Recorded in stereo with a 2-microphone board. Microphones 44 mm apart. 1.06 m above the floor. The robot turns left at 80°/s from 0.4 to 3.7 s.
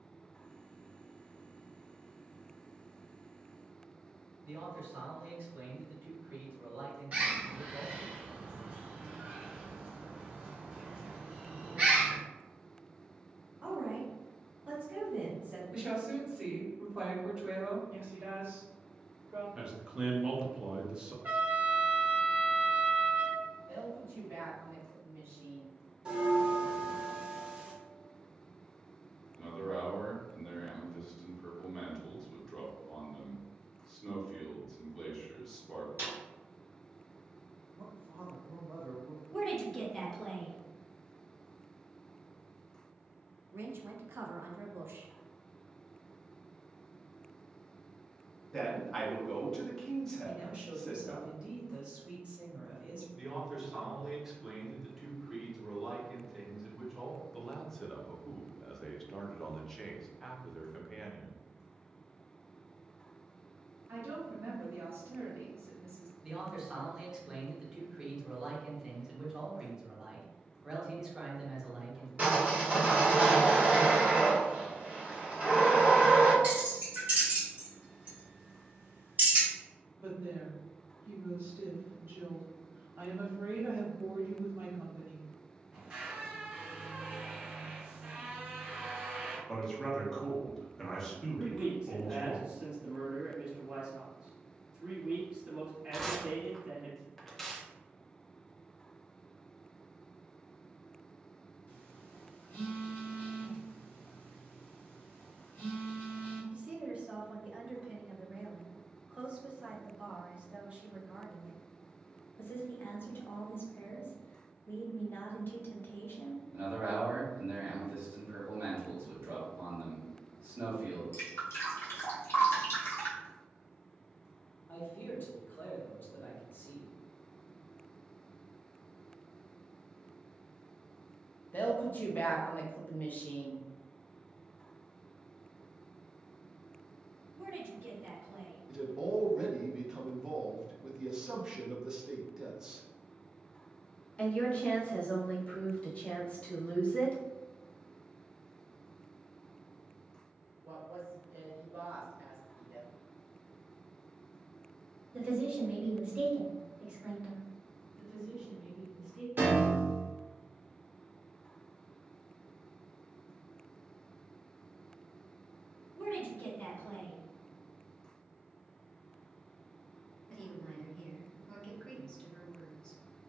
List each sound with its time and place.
4.4 s a man speaking: 70° right (ahead or behind), 1.3 m
7.1 s a bird: 40° right (ahead or behind), 1.2 m
13.6 s a woman speaking: 35° right (ahead or behind), 1.1 m
15.7 s a woman speaking: 20° right (ahead or behind), 1.2 m
17.9 s a woman speaking: 65° right (ahead or behind), 1.3 m
19.6 s a man speaking: 20° right (ahead or behind), 0.5 m
21.2 s a trumpet: 40° right (ahead or behind), 0.7 m
23.7 s a woman speaking: 80° right, 1.2 m
26.1 s a bell: 25° right (ahead or behind), 0.5 m
29.4 s a man speaking: 10° left (ahead or behind), 0.8 m
36.0 s a snare drum: 75° right (ahead or behind), 1.4 m
37.8 s a man speaking: 55° right (ahead or behind), 0.7 m
39.3 s a woman speaking: 10° left (ahead or behind), 0.7 m
43.5 s a woman speaking: 70° right (ahead or behind), 0.5 m
48.5 s a man speaking: 10° left (ahead or behind), 0.8 m
50.2 s a woman speaking: 30° right (ahead or behind), 1.1 m
53.1 s a man speaking: 5° right (ahead or behind), 0.9 m
57.3 s a man speaking: 10° left (ahead or behind), 0.5 m
63.9 s a woman speaking: 85° right, 1.1 m
66.2 s a man speaking: 15° right (ahead or behind), 0.8 m
72.2 s sawing: 40° right (ahead or behind), 1.2 m
76.4 s keys jangling: 45° right (ahead or behind), 1.2 m
80.0 s a woman speaking: 65° right (ahead or behind), 1.0 m
85.7 s a squeak: 25° right (ahead or behind), 1.5 m
89.5 s a man speaking: 10° left (ahead or behind), 0.8 m
91.4 s a man speaking: 25° right (ahead or behind), 1.5 m
95.9 s tearing paper: 5° left (ahead or behind), 0.6 m
101.7 s a phone buzzing: 40° left (ahead or behind), 0.9 m
106.5 s a woman speaking: 30° right (ahead or behind), 0.7 m
112.4 s a woman speaking: 60° left (ahead or behind), 0.6 m
116.5 s a man speaking: 80° right, 1.3 m
121.1 s dripping: 80° left, 0.7 m
124.7 s a man speaking: 55° left (ahead or behind), 0.6 m
131.5 s a woman speaking: 45° left (ahead or behind), 0.5 m
137.4 s a woman speaking: 65° right (ahead or behind), 1.2 m
138.7 s a man speaking: 15° right (ahead or behind), 0.6 m
144.2 s a woman speaking: 30° left (ahead or behind), 0.7 m
150.6 s a woman speaking: 75° right (ahead or behind), 1.0 m
155.1 s a woman speaking: 30° right (ahead or behind), 1.0 m
158.0 s a woman speaking: 15° right (ahead or behind), 1.2 m
159.4 s a piano: 60° right (ahead or behind), 0.6 m
166.0 s a woman speaking: 50° left (ahead or behind), 1.0 m
170.3 s a woman speaking: 20° left (ahead or behind), 0.9 m